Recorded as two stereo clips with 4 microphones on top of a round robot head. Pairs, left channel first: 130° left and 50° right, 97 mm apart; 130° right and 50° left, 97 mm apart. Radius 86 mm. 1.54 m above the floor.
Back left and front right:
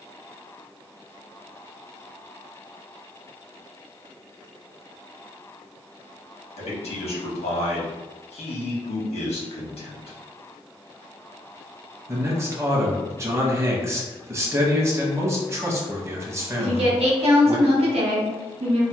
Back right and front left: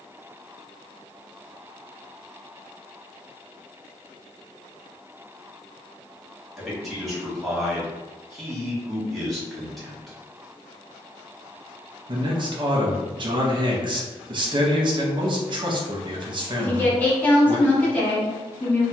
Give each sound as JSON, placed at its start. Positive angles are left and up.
{"t": 6.6, "sound": "a man speaking", "azimuth_deg": 140, "distance_m": 1.3}
{"t": 12.1, "sound": "a man speaking", "azimuth_deg": 10, "distance_m": 0.8}
{"t": 16.6, "sound": "a woman speaking", "azimuth_deg": -55, "distance_m": 0.9}